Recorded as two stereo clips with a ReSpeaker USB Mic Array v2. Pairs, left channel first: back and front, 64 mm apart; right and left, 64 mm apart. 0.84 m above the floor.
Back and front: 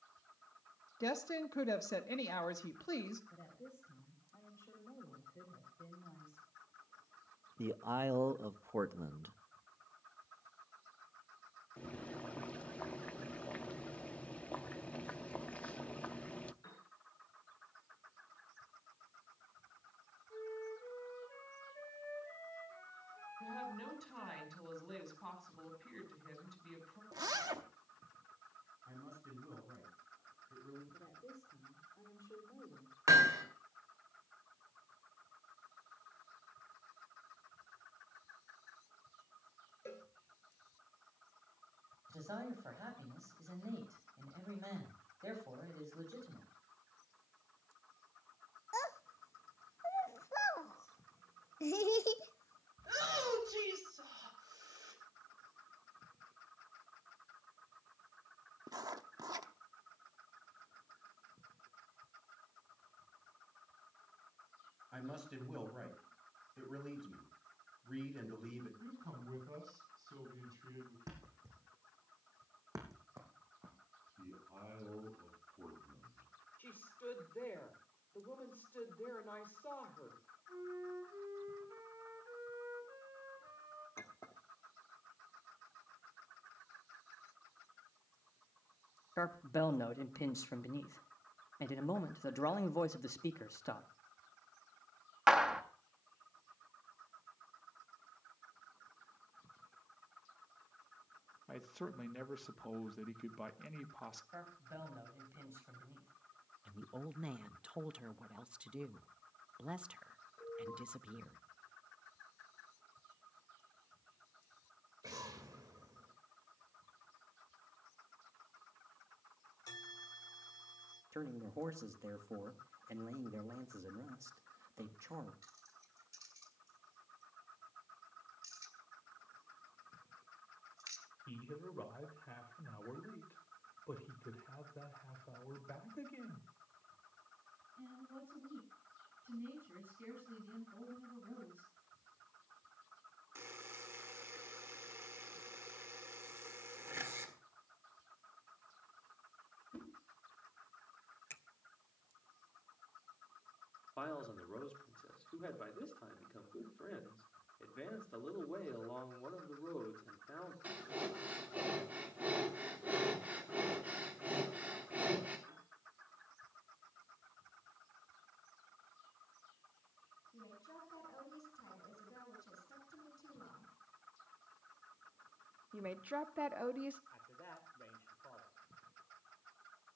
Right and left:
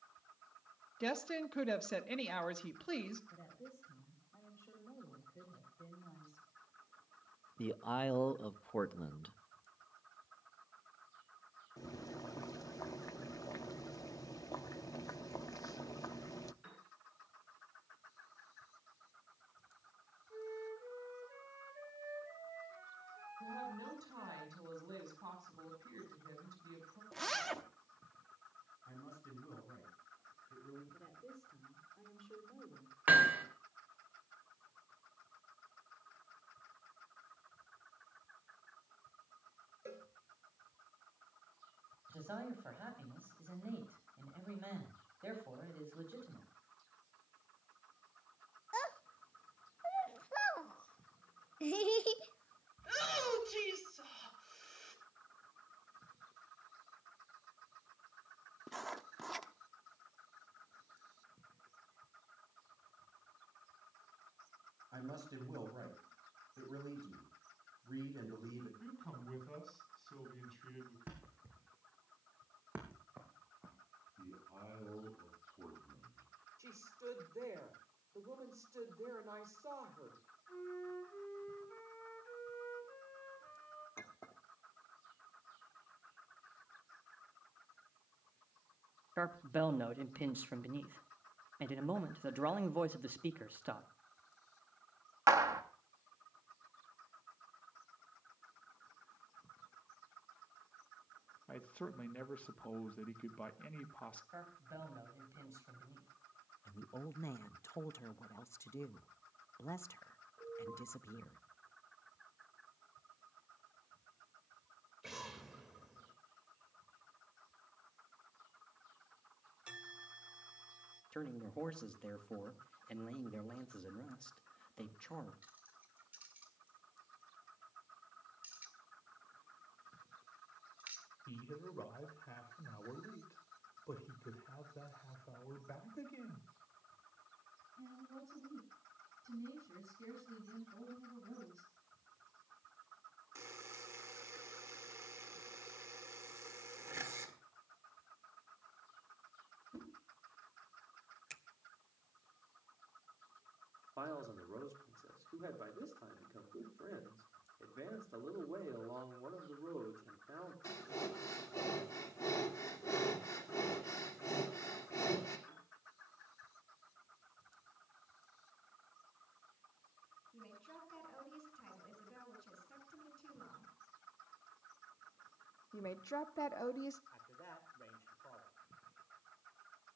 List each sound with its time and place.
1.0 s a woman speaking: 170° right, 1.3 m
3.3 s a woman speaking: 145° right, 4 m
7.6 s a man speaking: 30° right, 0.5 m
11.8 s boiling: 110° right, 0.5 m
16.6 s a piano: 160° left, 10 m
20.3 s a flute: 130° left, 6.5 m
23.4 s a woman speaking: 95° left, 5.5 m
27.1 s a zipper: 5° right, 1.0 m
28.9 s a man speaking: 40° right, 9 m
30.9 s a woman speaking: 170° right, 3 m
33.1 s hammering: 25° left, 3.5 m
39.9 s a cowbell: 135° left, 2 m
42.1 s a man speaking: 35° left, 6 m
48.7 s a child speaking: 155° right, 0.6 m
52.8 s a shout: 5° right, 5 m
58.7 s writing: straight ahead, 0.6 m
64.9 s a man speaking: 80° left, 5 m
68.8 s a man speaking: 5° right, 5 m
71.1 s a thud: 25° left, 3.5 m
74.2 s a man speaking: 45° left, 8 m
76.6 s a woman speaking: 120° left, 3.5 m
80.5 s a flute: 15° right, 6.5 m
84.0 s a clink: 140° right, 1.5 m
89.2 s a man speaking: 145° left, 1.0 m
95.3 s a clap: 80° left, 1.3 m
101.5 s a man speaking: 90° right, 1.0 m
104.3 s a man speaking: 50° left, 4.5 m
106.7 s a woman speaking: 65° right, 0.7 m
110.4 s an alarm: 115° left, 10 m
115.0 s an explosion: 5° left, 2.5 m
119.7 s a bell: 165° left, 1.3 m
121.1 s a man speaking: 15° right, 1.3 m
125.4 s keys jangling: 25° left, 1.8 m
131.3 s a man speaking: 130° right, 3.5 m
137.8 s a woman speaking: 55° left, 6.5 m
143.3 s a buzzer: 45° left, 1.6 m
149.7 s a whoosh: 115° left, 3 m
151.3 s a finger snap: 170° right, 0.7 m
154.0 s a man speaking: 110° left, 2 m
160.6 s breathing: 60° right, 2.5 m
165.5 s a piano: 25° right, 9.5 m
170.3 s a woman speaking: 175° right, 7.5 m
175.7 s a woman speaking: 65° right, 1.0 m
177.1 s a man speaking: 135° right, 3.5 m